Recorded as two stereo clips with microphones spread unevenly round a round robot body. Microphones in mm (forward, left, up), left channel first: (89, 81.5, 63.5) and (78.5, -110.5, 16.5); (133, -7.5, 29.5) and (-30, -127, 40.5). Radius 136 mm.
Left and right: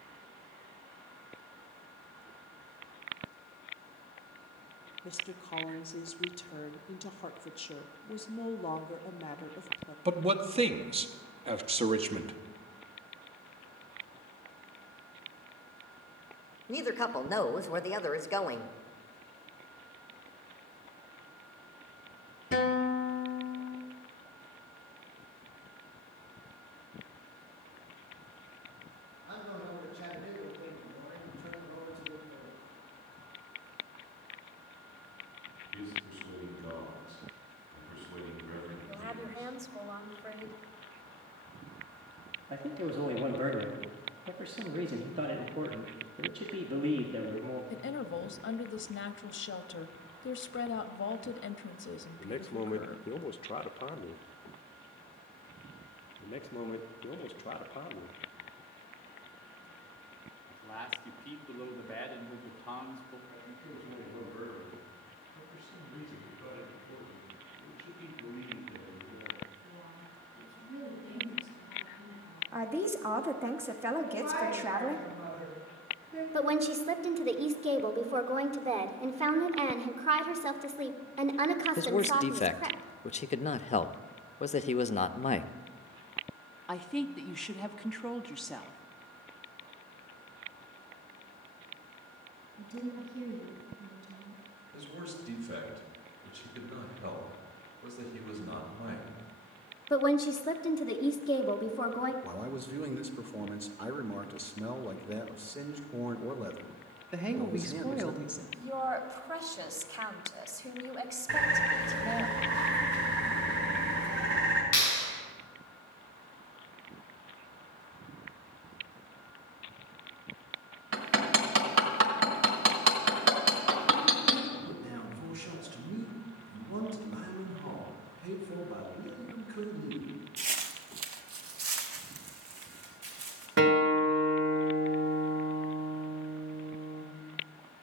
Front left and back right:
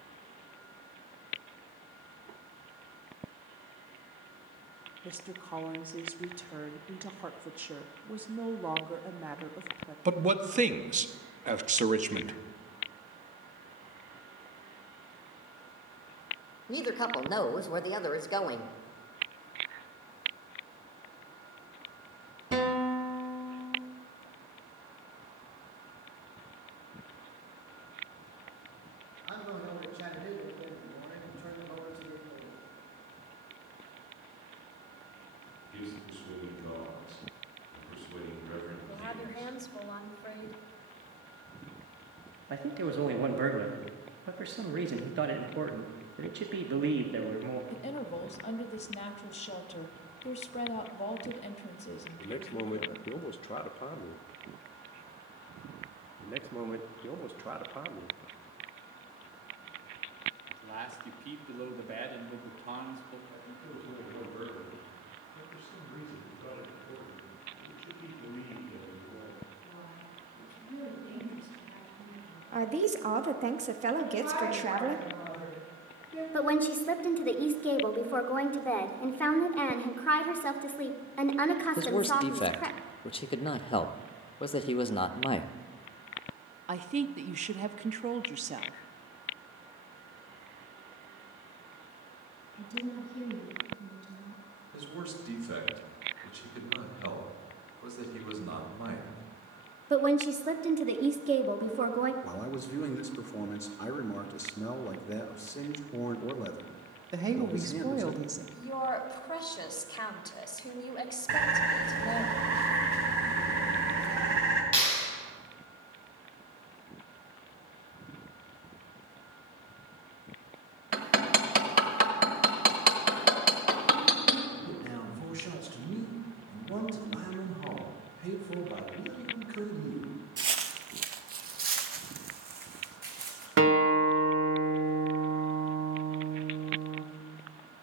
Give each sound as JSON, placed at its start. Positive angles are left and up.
{"t": 5.0, "sound": "a woman speaking", "azimuth_deg": 140, "distance_m": 0.6}
{"t": 10.1, "sound": "a man speaking", "azimuth_deg": -105, "distance_m": 0.9}
{"t": 16.7, "sound": "a woman speaking", "azimuth_deg": 0, "distance_m": 0.9}
{"t": 22.5, "sound": "a guitar", "azimuth_deg": 145, "distance_m": 0.7}
{"t": 29.2, "sound": "a man speaking", "azimuth_deg": -135, "distance_m": 3.0}
{"t": 35.7, "sound": "a man speaking", "azimuth_deg": 175, "distance_m": 6.5}
{"t": 38.9, "sound": "a woman speaking", "azimuth_deg": -30, "distance_m": 1.6}
{"t": 42.5, "sound": "a man speaking", "azimuth_deg": -135, "distance_m": 1.1}
{"t": 47.7, "sound": "a woman speaking", "azimuth_deg": 85, "distance_m": 0.7}
{"t": 52.2, "sound": "a man speaking", "azimuth_deg": 25, "distance_m": 0.5}
{"t": 56.2, "sound": "a man speaking", "azimuth_deg": 140, "distance_m": 0.6}
{"t": 60.5, "sound": "a man speaking", "azimuth_deg": -175, "distance_m": 1.4}
{"t": 63.3, "sound": "a man speaking", "azimuth_deg": 155, "distance_m": 6.5}
{"t": 69.6, "sound": "a woman speaking", "azimuth_deg": 155, "distance_m": 7.0}
{"t": 72.5, "sound": "a woman speaking", "azimuth_deg": -130, "distance_m": 1.1}
{"t": 74.0, "sound": "a woman speaking", "azimuth_deg": -170, "distance_m": 7.0}
{"t": 76.3, "sound": "a woman speaking", "azimuth_deg": -45, "distance_m": 1.5}
{"t": 81.8, "sound": "a man speaking", "azimuth_deg": 40, "distance_m": 0.5}
{"t": 86.7, "sound": "a woman speaking", "azimuth_deg": -165, "distance_m": 0.6}
{"t": 92.6, "sound": "a woman speaking", "azimuth_deg": -130, "distance_m": 5.0}
{"t": 94.7, "sound": "a man speaking", "azimuth_deg": -150, "distance_m": 3.5}
{"t": 99.9, "sound": "a woman speaking", "azimuth_deg": 165, "distance_m": 0.9}
{"t": 102.2, "sound": "a man speaking", "azimuth_deg": -35, "distance_m": 1.2}
{"t": 107.1, "sound": "a woman speaking", "azimuth_deg": -100, "distance_m": 1.1}
{"t": 108.5, "sound": "a woman speaking", "azimuth_deg": -30, "distance_m": 1.8}
{"t": 111.3, "sound": "a bird", "azimuth_deg": -140, "distance_m": 3.0}
{"t": 114.7, "sound": "a clap", "azimuth_deg": 145, "distance_m": 4.0}
{"t": 120.9, "sound": "hammering", "azimuth_deg": -95, "distance_m": 1.5}
{"t": 124.7, "sound": "a man speaking", "azimuth_deg": -115, "distance_m": 3.0}
{"t": 130.4, "sound": "footsteps", "azimuth_deg": -145, "distance_m": 0.6}
{"t": 133.6, "sound": "a guitar", "azimuth_deg": -125, "distance_m": 1.2}